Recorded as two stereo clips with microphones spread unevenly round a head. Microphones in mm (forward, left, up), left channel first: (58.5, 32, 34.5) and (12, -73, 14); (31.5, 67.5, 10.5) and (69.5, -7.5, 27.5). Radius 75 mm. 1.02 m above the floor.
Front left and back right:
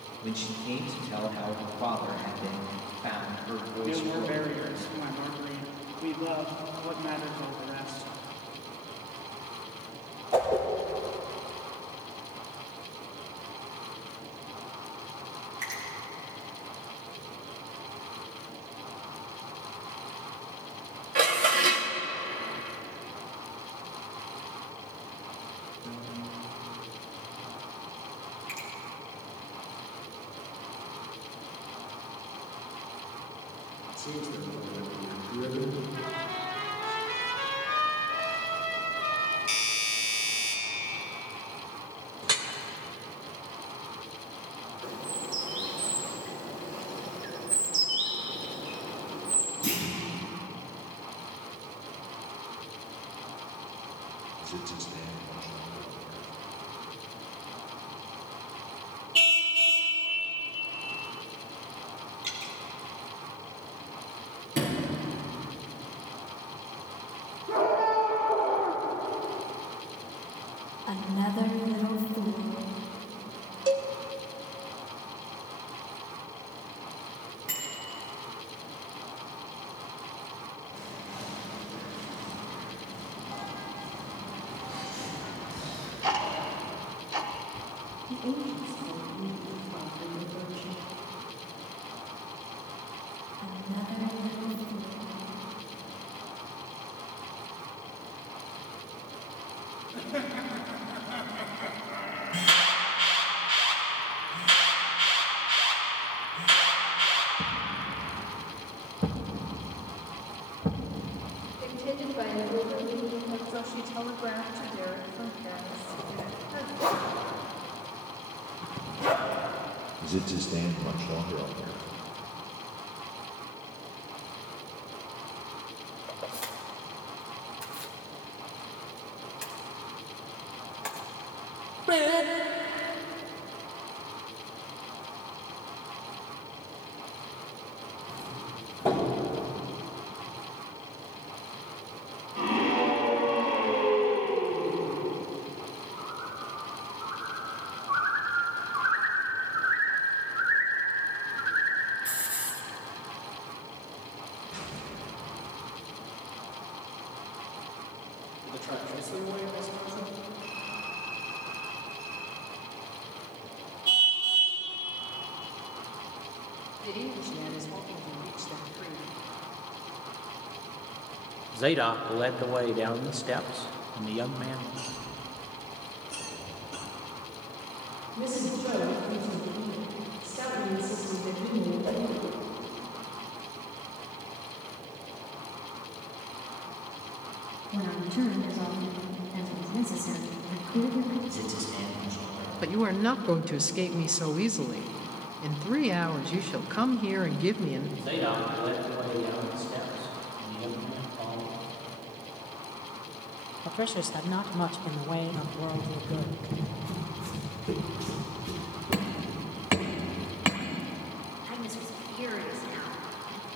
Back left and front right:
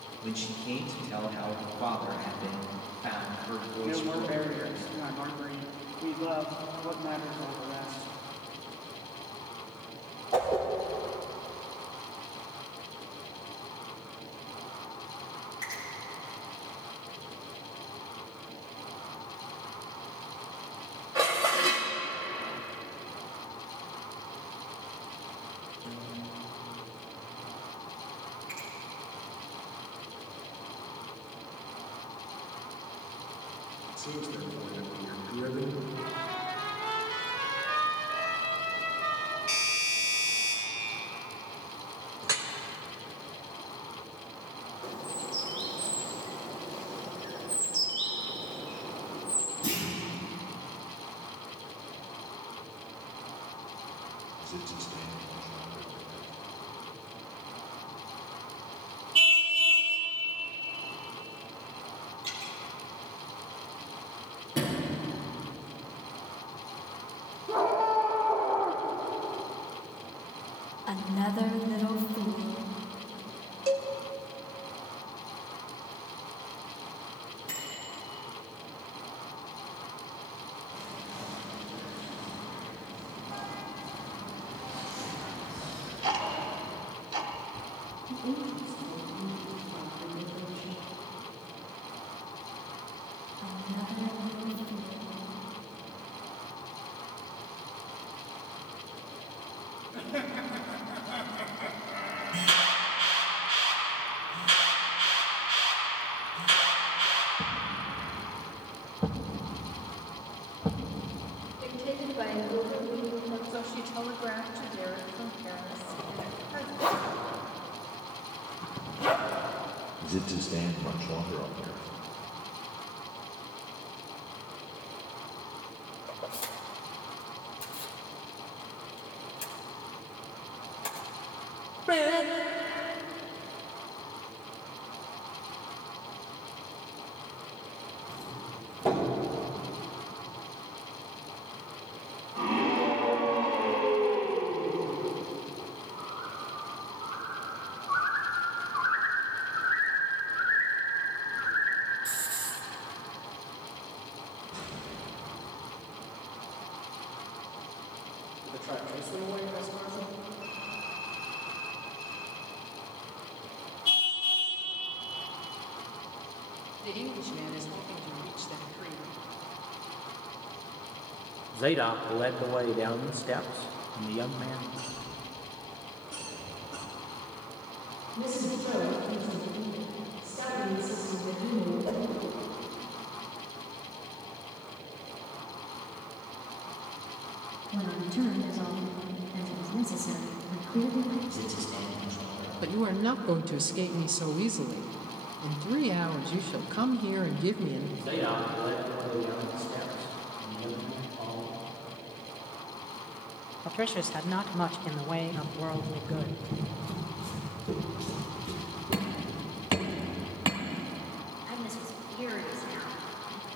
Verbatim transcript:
When she came to tell how her father had been found, her voice broke. No more barriers, my Marguerite. We love what matters all the rest. Seems that we are driven. Is it just me? Another little fool. The angels told me to offer your virtue. Another little fool. Dictated by an overweening, so she telegraphed to Derek from Paris. Is it to stand much longer on there? The treacherously warrior, Miss Marshall? The Englishman is hoping to reach that tree. Zadok led the way down the steps, and the young man. Missus Joe came to the scouting assistant that he knew that when I returned as often as it was necessary, I clearly realized his name. But you are not going to escape me so easily. In three hours you shall come here and give me an... Zadok led the way down the steps, and the young man followed. Patricius had not much in the way of worldly good. Agnes was furious now.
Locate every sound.
0.2 s a man speaking: straight behind, 3 m
3.8 s a man speaking: 140° right, 1.5 m
10.3 s a whoosh: straight behind, 3 m
15.6 s a finger snap: 130° right, 2.5 m
21.1 s dishes clattering: 130° right, 1.0 m
25.8 s a guitar: 155° left, 3 m
28.5 s a finger snap: 145° right, 2.0 m
34.0 s a man speaking: 135° left, 2.5 m
35.9 s a trumpet: 115° right, 4 m
39.5 s a doorbell: 160° right, 3 m
42.2 s dripping: 65° right, 0.9 m
44.8 s a bird: 120° right, 2 m
49.6 s a clunk: 145° right, 6.5 m
54.4 s a man speaking: 90° right, 2 m
59.1 s a car horn: 85° right, 2 m
62.2 s dripping: 95° right, 2.5 m
64.5 s a sliding door: 150° right, 5 m
67.5 s a scream: 135° right, 2.5 m
70.9 s a woman speaking: 125° left, 1.7 m
73.7 s a cowbell: 70° right, 1.2 m
77.5 s a bicycle bell: 120° right, 6 m
80.7 s whispering: 155° right, 5.5 m
85.6 s ticking: 60° right, 1.7 m
88.1 s a woman speaking: 70° right, 2 m
93.4 s a woman speaking: 85° right, 4 m
99.9 s laughter: 160° left, 2.5 m
102.3 s an alarm: 80° right, 3 m
107.4 s a thud: 135° right, 1.5 m
111.6 s a woman speaking: 170° left, 4 m
113.5 s a woman speaking: straight behind, 2 m
115.7 s a zipper: straight behind, 2 m
120.0 s a man speaking: 170° right, 0.6 m
126.1 s keys jangling: 160° left, 0.7 m
131.9 s singing: 165° right, 0.7 m
138.1 s a doorbell: 175° right, 5 m
142.3 s a scream: 95° right, 4 m
145.9 s a bird: 110° right, 5 m
147.9 s a bird: straight behind, 1.0 m
152.1 s a hiss: 35° right, 0.8 m
154.5 s an explosion: 125° right, 2.5 m
158.4 s a man speaking: 135° right, 2.5 m
160.4 s typing on a keyboard: 165° left, 3.5 m
163.8 s a car horn: 165° left, 4 m
166.8 s a woman speaking: 140° left, 1.3 m
171.5 s a man speaking: 170° left, 0.6 m
174.8 s a cough: 135° right, 2.5 m
178.2 s a woman speaking: 90° right, 4.5 m
181.8 s a whoosh: 105° right, 3 m
187.7 s a woman speaking: 165° right, 4.5 m
191.3 s a man speaking: 90° right, 6 m
192.6 s a woman speaking: 40° right, 0.7 m
198.0 s a man speaking: 90° right, 5.5 m
203.7 s a man speaking: 80° left, 0.6 m
205.3 s running footsteps: 150° right, 4.5 m; by 209.9 s 100° right, 5.5 m
208.9 s hammering: 45° right, 1.2 m
211.4 s a woman speaking: 160° right, 3 m